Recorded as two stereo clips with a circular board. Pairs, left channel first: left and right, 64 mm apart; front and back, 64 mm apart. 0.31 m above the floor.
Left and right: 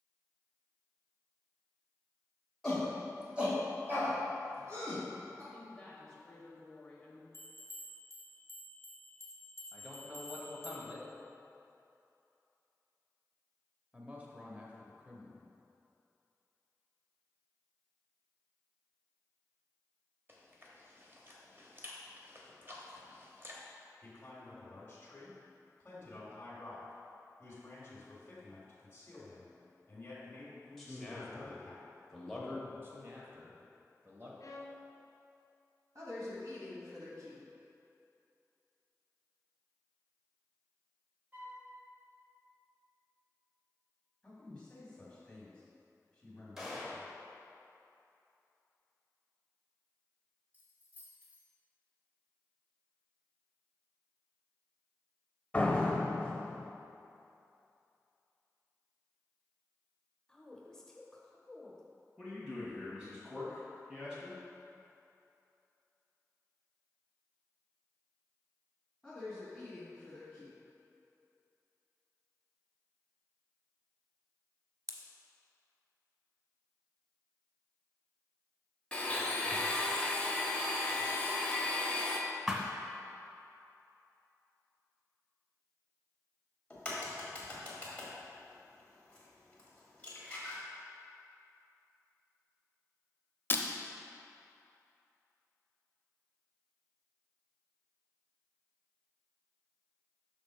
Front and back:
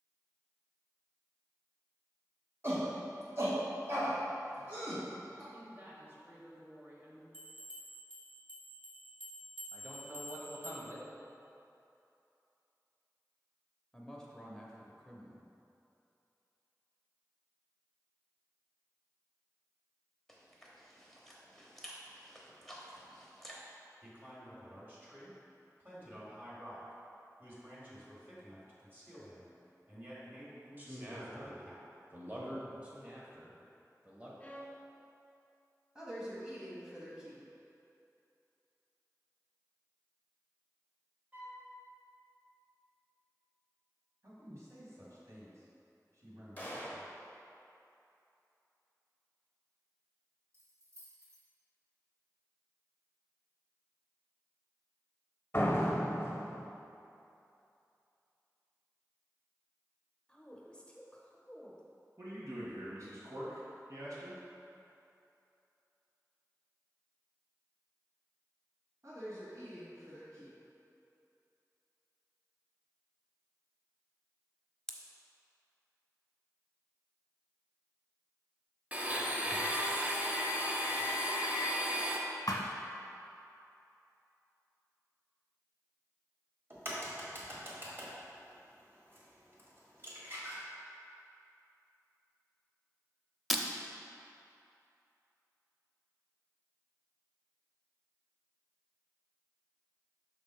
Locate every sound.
2.6 s a shout: 170° left, 1.9 m; by 5.4 s 120° right, 4 m
5.5 s a woman speaking: 165° left, 1.0 m
7.3 s a bell: 125° left, 1.7 m
9.7 s a man speaking: 155° right, 1.4 m
13.9 s a man speaking: 70° right, 0.9 m
20.3 s chewing: 80° right, 1.0 m
24.0 s a man speaking: 140° left, 1.7 m
30.8 s a man speaking: 170° left, 1.3 m
32.8 s a man speaking: 120° right, 1.4 m
34.4 s a violin: 70° left, 0.7 m
36.0 s a woman speaking: 105° right, 2.0 m
41.3 s a flute: 135° right, 1.3 m
44.2 s a man speaking: 160° left, 2 m
46.6 s a gunshot: 20° right, 1.1 m
50.5 s keys jangling: 150° right, 2 m
55.5 s a door slam: 30° left, 0.7 m
60.3 s a woman speaking: 35° left, 0.8 m
62.2 s a man speaking: 165° right, 1.7 m
69.0 s a woman speaking: 170° right, 2.5 m
74.9 s a pop: 80° right, 0.5 m
78.9 s a blender: 140° left, 0.8 m
82.5 s a thud: 15° right, 0.9 m
86.7 s a crack: 155° left, 1.6 m
93.5 s breaking glass: 85° left, 0.5 m